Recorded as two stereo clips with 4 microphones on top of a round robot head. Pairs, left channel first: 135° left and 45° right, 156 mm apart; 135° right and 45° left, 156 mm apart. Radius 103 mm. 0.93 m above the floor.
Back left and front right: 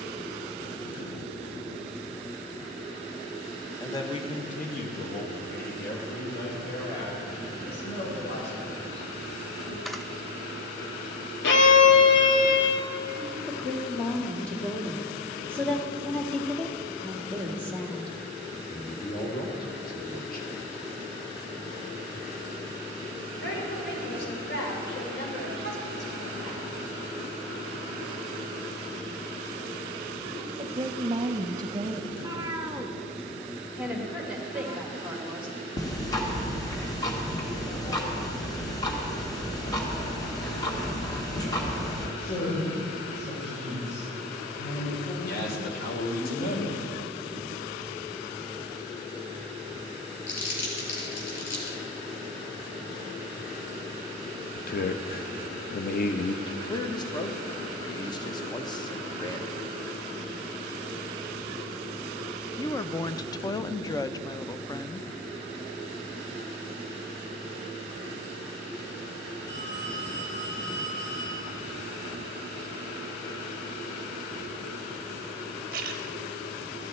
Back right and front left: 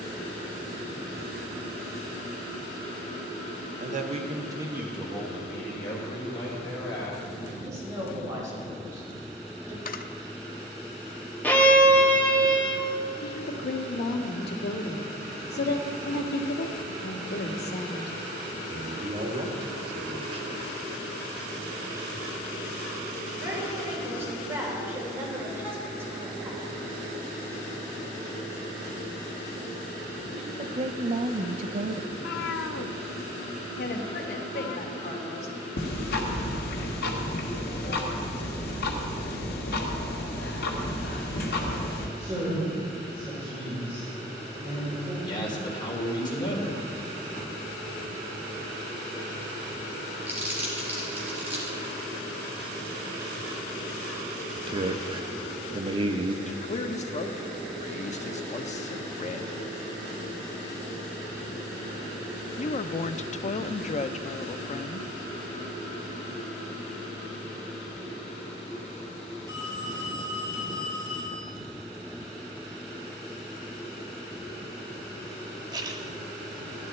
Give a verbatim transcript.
and that we continue to hold the faith every night thereafter. Listen to the last verse. A great longing to go there, so that when I think of it, I'm very sad. You'll be all right, said Rosalie. Very funny was the fact that you have never been hospitalized before. A great longing to go there. An impertinent thing that part was. So, said Jeeves, and yes, but how are we to know? Tick, the maid cleared his throat, raised his voice, and read. You are born to toil and drudge, my little friend.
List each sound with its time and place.
3.8 s a man speaking: 60° left, 1.4 m; by 7.4 s 165° left, 4.5 m
7.6 s a woman speaking: 120° left, 5 m
9.8 s a camera shutter: 135° right, 0.8 m
11.4 s a violin: 145° left, 1.1 m
13.2 s a woman speaking: 145° right, 1.8 m
18.7 s a man speaking: 105° left, 2.5 m
23.4 s a woman speaking: 125° left, 3.5 m
30.3 s a woman speaking: 15° left, 0.7 m
32.1 s a cat meowing: 115° right, 0.6 m
33.8 s a woman speaking: 130° right, 1.7 m
35.8 s ticking: 160° right, 1.7 m
42.2 s a woman speaking: 120° left, 5 m
45.2 s a man speaking: 160° left, 3 m
50.3 s crumpling: 125° left, 3.5 m
54.5 s a man speaking: 105° left, 0.6 m
56.5 s a man speaking: 165° right, 1.3 m
62.6 s a woman speaking: 165° right, 0.5 m
69.5 s a phone ringing: 110° left, 5.5 m
75.7 s a splash: 15° right, 0.5 m